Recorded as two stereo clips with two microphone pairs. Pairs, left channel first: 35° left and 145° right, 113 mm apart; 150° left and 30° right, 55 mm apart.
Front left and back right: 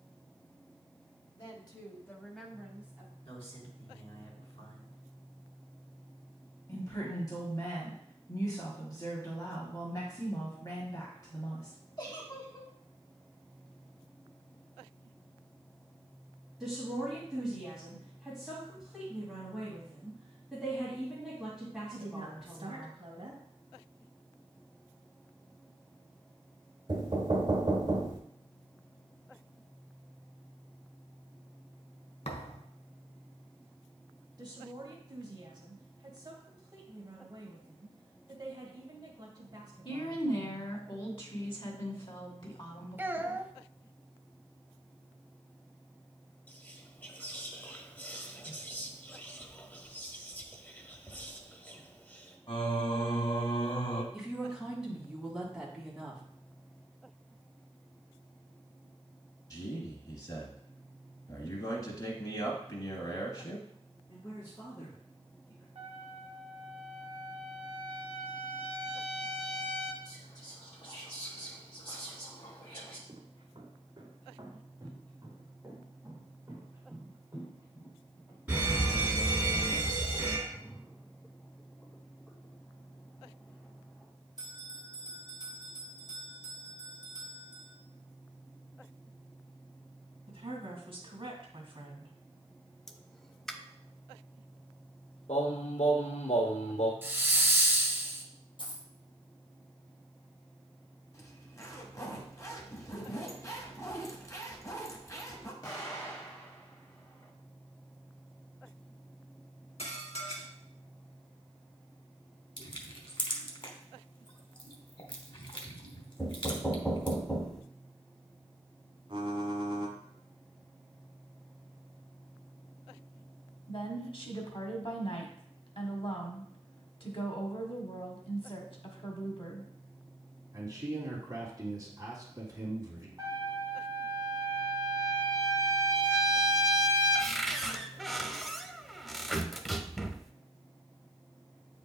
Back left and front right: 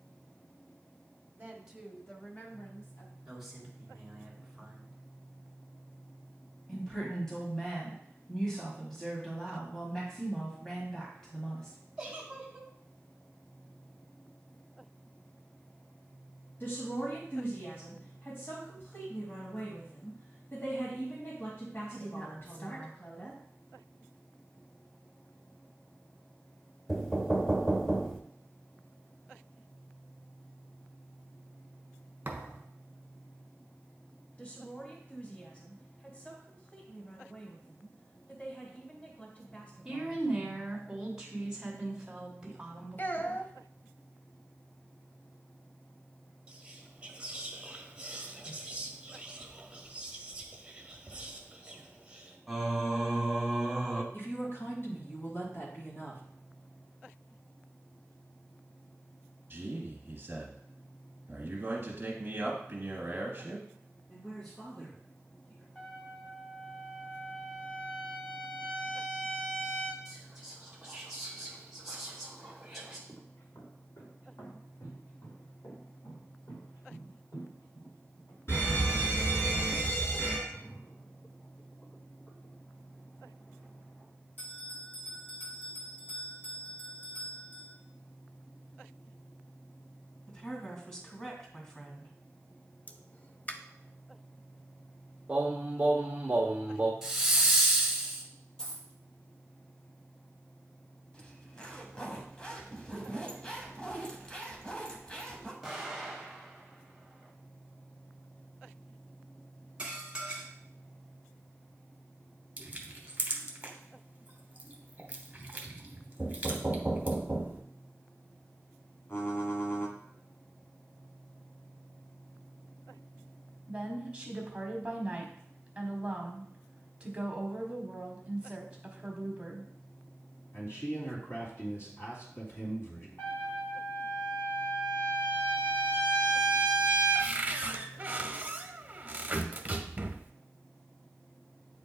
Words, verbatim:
Then to the remembrance of no sympathy may I ever find. Impertinent old man, Miusov observed aloud while Maximov ran back to the monastery. The sorority enthusiasm had so completely run away with them that they had even neglected basketball until now. Clodagh. The sorority enthusiasm had so completely run away with them that they had even neglected basketball. Here and there, old trees had been felled the autumn before. Uh... If you are kind to me, you will let that be enough. Gee, he said, are you going to take me up in your airship? And where is Father? The paragraph was correct, my friend. Bom bom bom bom. Then she departed by night and alone to go over the world in search of her bluebird. And she in her craftiness asked of him virgin.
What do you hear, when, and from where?
1.4 s a woman speaking: 20° left, 1.3 m; by 3.1 s 140° left, 1.8 m
3.2 s a man speaking: 55° left, 2.5 m
6.7 s a woman speaking: 75° left, 1.8 m
12.0 s a giggle: 35° left, 1.8 m
16.6 s a woman speaking: 125° left, 2 m
21.9 s a woman speaking: 160° right, 1.8 m
26.9 s knocking: 130° right, 0.9 m
32.2 s a thud: 20° left, 1.3 m
34.4 s a woman speaking: 160° right, 1.8 m
39.9 s a woman speaking: 40° left, 2 m
43.0 s a child speaking: 150° left, 0.7 m
46.5 s whispering: 10° right, 0.9 m
52.5 s singing: 60° left, 0.8 m
54.1 s a woman speaking: 130° left, 2.5 m
59.5 s a man speaking: 5° left, 2 m
64.1 s a man speaking: 95° left, 3 m
65.8 s a trumpet: 140° right, 0.9 m
70.0 s whispering: 55° left, 2 m
73.1 s footsteps: straight behind, 2 m; by 78.4 s 130° left, 5 m
78.5 s a fire alarm: 135° left, 4 m
80.5 s a splash: 120° left, 2 m
84.4 s a bell: straight behind, 1.8 m
90.3 s a woman speaking: 150° right, 2 m
92.9 s a pop: 115° left, 0.5 m
95.3 s singing: 35° left, 1.7 m
97.0 s a hiss: 105° right, 1.3 m
98.6 s a dropped coin: 75° left, 1.5 m
101.1 s a zipper: 85° left, 1.2 m
105.6 s an explosion: 60° left, 1.8 m
109.8 s dishes clattering: 40° left, 1.8 m
112.6 s crushing: 25° left, 1.3 m
116.2 s knocking: 45° right, 0.9 m
119.1 s typing on a keyboard: 175° right, 1.3 m
123.7 s a woman speaking: 35° left, 1.4 m
130.5 s a man speaking: 165° left, 2.5 m
133.2 s a trumpet: 160° left, 1.9 m
137.1 s a cupboard door: 55° right, 0.6 m